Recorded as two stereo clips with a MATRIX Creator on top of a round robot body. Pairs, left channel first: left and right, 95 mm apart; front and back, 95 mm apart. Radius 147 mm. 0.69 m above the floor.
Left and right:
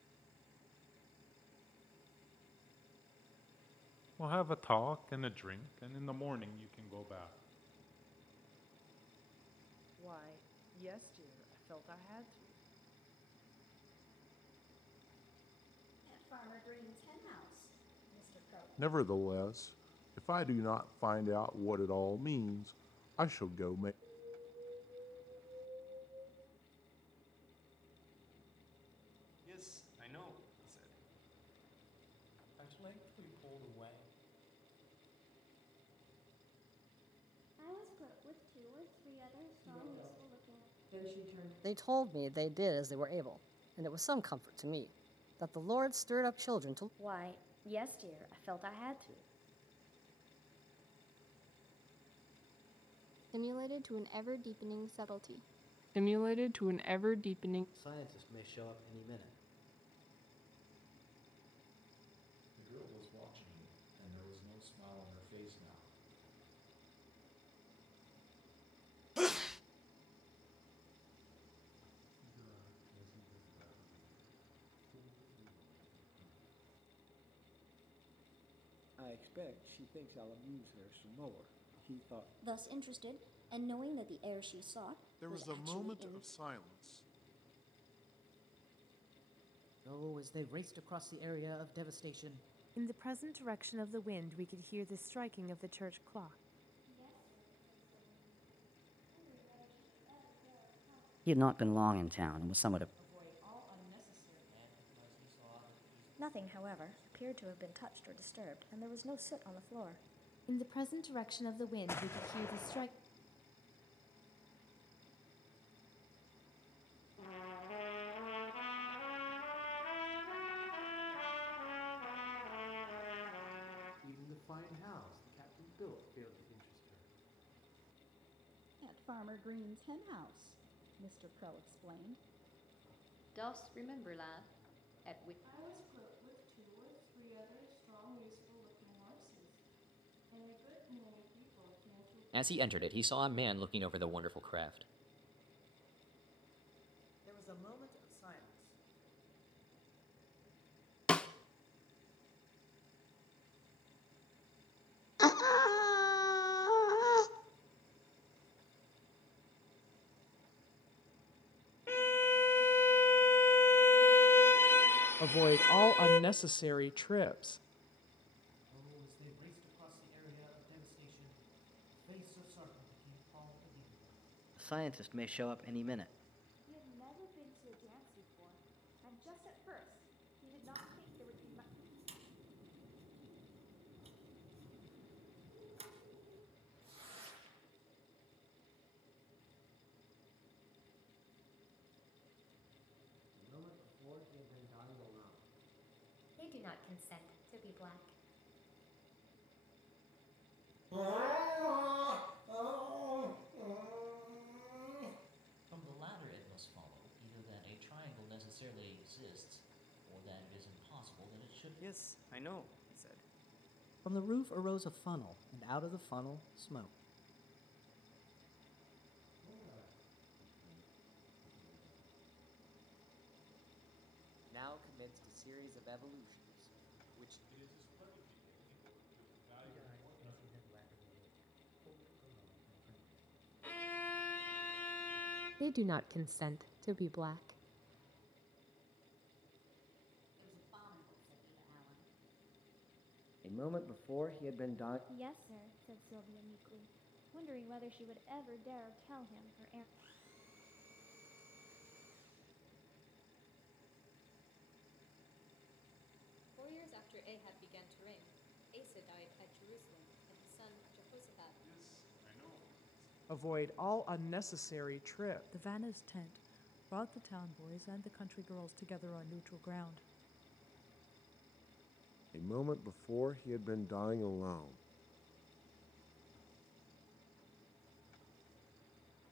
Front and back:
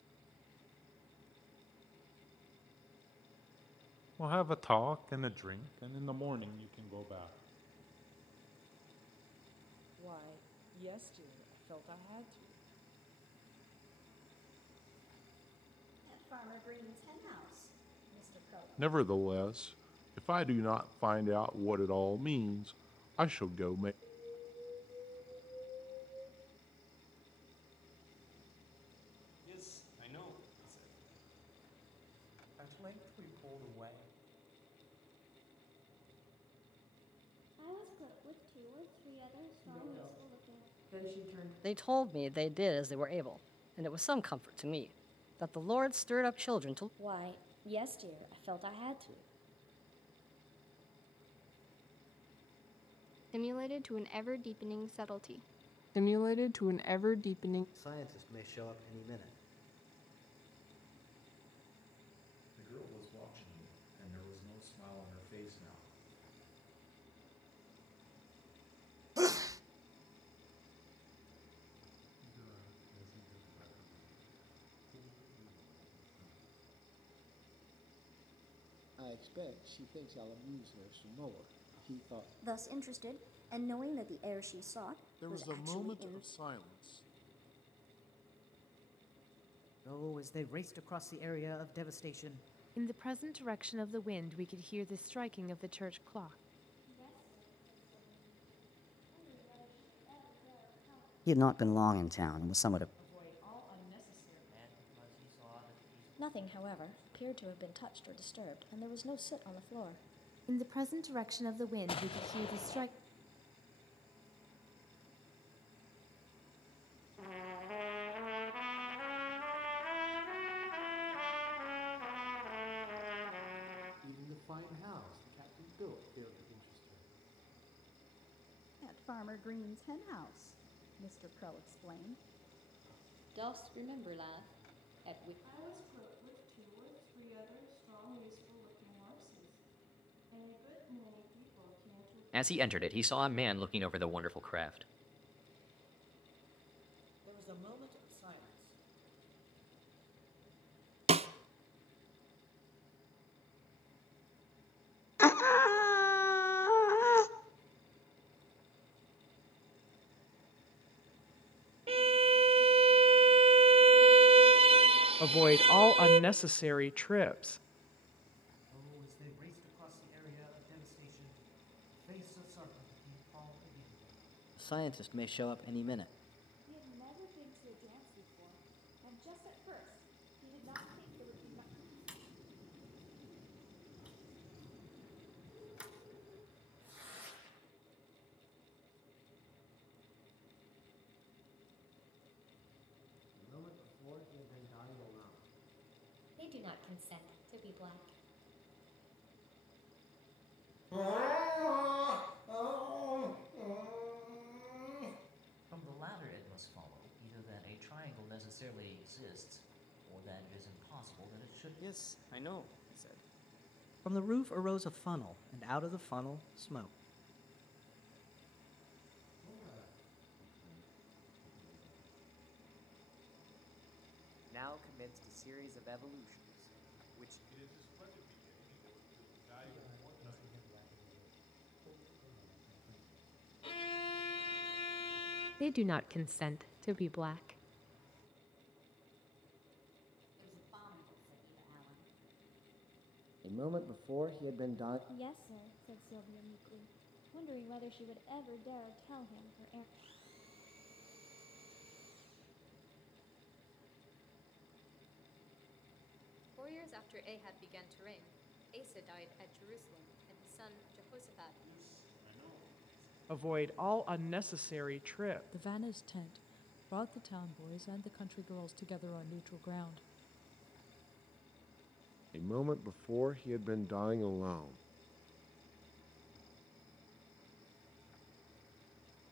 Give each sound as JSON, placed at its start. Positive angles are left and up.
{"t": 4.2, "sound": "a man speaking", "azimuth_deg": 35, "distance_m": 0.8}
{"t": 10.0, "sound": "a woman speaking", "azimuth_deg": -165, "distance_m": 1.5}
{"t": 16.1, "sound": "a woman speaking", "azimuth_deg": 135, "distance_m": 5.0}
{"t": 18.8, "sound": "a man speaking", "azimuth_deg": 105, "distance_m": 0.5}
{"t": 24.0, "sound": "an alarm", "azimuth_deg": -110, "distance_m": 8.0}
{"t": 29.4, "sound": "a man speaking", "azimuth_deg": -5, "distance_m": 5.5}
{"t": 32.6, "sound": "a woman speaking", "azimuth_deg": 125, "distance_m": 4.5}
{"t": 37.6, "sound": "a woman speaking", "azimuth_deg": -145, "distance_m": 3.0}
{"t": 39.6, "sound": "a woman speaking", "azimuth_deg": -115, "distance_m": 10.0}
{"t": 41.6, "sound": "a man speaking", "azimuth_deg": -105, "distance_m": 0.5}
{"t": 47.0, "sound": "a woman speaking", "azimuth_deg": -165, "distance_m": 1.5}
{"t": 53.3, "sound": "a woman speaking", "azimuth_deg": -105, "distance_m": 0.5}
{"t": 56.0, "sound": "a woman speaking", "azimuth_deg": -20, "distance_m": 0.5}
{"t": 57.8, "sound": "a man speaking", "azimuth_deg": 55, "distance_m": 3.5}
{"t": 62.6, "sound": "a man speaking", "azimuth_deg": -65, "distance_m": 9.5}
{"t": 69.2, "sound": "a sneeze", "azimuth_deg": -170, "distance_m": 0.8}
{"t": 72.2, "sound": "a man speaking", "azimuth_deg": -125, "distance_m": 7.0}
{"t": 79.0, "sound": "a man speaking", "azimuth_deg": -155, "distance_m": 2.0}
{"t": 82.4, "sound": "a woman speaking", "azimuth_deg": -120, "distance_m": 1.6}
{"t": 85.2, "sound": "a man speaking", "azimuth_deg": 5, "distance_m": 1.1}
{"t": 89.8, "sound": "a man speaking", "azimuth_deg": -55, "distance_m": 1.1}
{"t": 92.8, "sound": "a woman speaking", "azimuth_deg": -115, "distance_m": 0.5}
{"t": 96.9, "sound": "a woman speaking", "azimuth_deg": -70, "distance_m": 7.5}
{"t": 101.3, "sound": "a man speaking", "azimuth_deg": -25, "distance_m": 0.6}
{"t": 103.0, "sound": "a woman speaking", "azimuth_deg": -45, "distance_m": 7.0}
{"t": 104.5, "sound": "a man speaking", "azimuth_deg": -105, "distance_m": 5.0}
{"t": 106.2, "sound": "a woman speaking", "azimuth_deg": -25, "distance_m": 1.7}
{"t": 110.5, "sound": "a woman speaking", "azimuth_deg": 130, "distance_m": 1.2}
{"t": 111.9, "sound": "an explosion", "azimuth_deg": 25, "distance_m": 0.9}
{"t": 117.2, "sound": "a trumpet", "azimuth_deg": 100, "distance_m": 3.5}
{"t": 124.0, "sound": "a man speaking", "azimuth_deg": 140, "distance_m": 2.5}
{"t": 128.8, "sound": "a woman speaking", "azimuth_deg": -55, "distance_m": 1.0}
{"t": 133.3, "sound": "a woman speaking", "azimuth_deg": 170, "distance_m": 3.0}
{"t": 135.4, "sound": "a woman speaking", "azimuth_deg": -135, "distance_m": 9.0}
{"t": 142.3, "sound": "a man speaking", "azimuth_deg": -100, "distance_m": 0.8}
{"t": 147.3, "sound": "a man speaking", "azimuth_deg": 155, "distance_m": 4.0}
{"t": 151.1, "sound": "a snare drum", "azimuth_deg": 170, "distance_m": 0.7}
{"t": 155.2, "sound": "a scream", "azimuth_deg": 60, "distance_m": 1.4}
{"t": 161.9, "sound": "a violin", "azimuth_deg": 160, "distance_m": 0.7}
{"t": 165.2, "sound": "a woman speaking", "azimuth_deg": 75, "distance_m": 0.8}
{"t": 168.7, "sound": "a man speaking", "azimuth_deg": -120, "distance_m": 6.5}
{"t": 174.6, "sound": "a man speaking", "azimuth_deg": -15, "distance_m": 1.1}
{"t": 176.7, "sound": "a woman speaking", "azimuth_deg": -165, "distance_m": 2.0}
{"t": 180.6, "sound": "a pop", "azimuth_deg": -100, "distance_m": 2.5}
{"t": 186.8, "sound": "tearing paper", "azimuth_deg": -110, "distance_m": 9.5}
{"t": 193.3, "sound": "a man speaking", "azimuth_deg": -50, "distance_m": 6.5}
{"t": 196.4, "sound": "a woman speaking", "azimuth_deg": 160, "distance_m": 4.5}
{"t": 200.9, "sound": "crying", "azimuth_deg": -80, "distance_m": 7.5}
{"t": 205.7, "sound": "a man speaking", "azimuth_deg": -120, "distance_m": 5.0}
{"t": 211.8, "sound": "a man speaking", "azimuth_deg": 30, "distance_m": 1.5}
{"t": 214.1, "sound": "a man speaking", "azimuth_deg": 80, "distance_m": 0.9}
{"t": 219.4, "sound": "a man speaking", "azimuth_deg": -90, "distance_m": 7.0}
{"t": 224.5, "sound": "a man speaking", "azimuth_deg": -125, "distance_m": 1.6}
{"t": 227.5, "sound": "a man speaking", "azimuth_deg": -105, "distance_m": 7.0}
{"t": 229.6, "sound": "a man speaking", "azimuth_deg": -165, "distance_m": 5.0}
{"t": 233.6, "sound": "a violin", "azimuth_deg": 20, "distance_m": 5.0}
{"t": 235.6, "sound": "a woman speaking", "azimuth_deg": -105, "distance_m": 0.5}
{"t": 240.4, "sound": "a woman speaking", "azimuth_deg": -130, "distance_m": 8.5}
{"t": 243.4, "sound": "a man speaking", "azimuth_deg": 165, "distance_m": 1.4}
{"t": 245.1, "sound": "a woman speaking", "azimuth_deg": -15, "distance_m": 1.3}
{"t": 249.9, "sound": "a blender", "azimuth_deg": -155, "distance_m": 8.0}
{"t": 256.6, "sound": "a woman speaking", "azimuth_deg": 95, "distance_m": 2.5}
{"t": 261.6, "sound": "a man speaking", "azimuth_deg": 175, "distance_m": 7.5}
{"t": 263.3, "sound": "a woman speaking", "azimuth_deg": 110, "distance_m": 1.0}
{"t": 265.5, "sound": "a woman speaking", "azimuth_deg": 25, "distance_m": 0.7}
{"t": 272.3, "sound": "a man speaking", "azimuth_deg": 110, "distance_m": 0.5}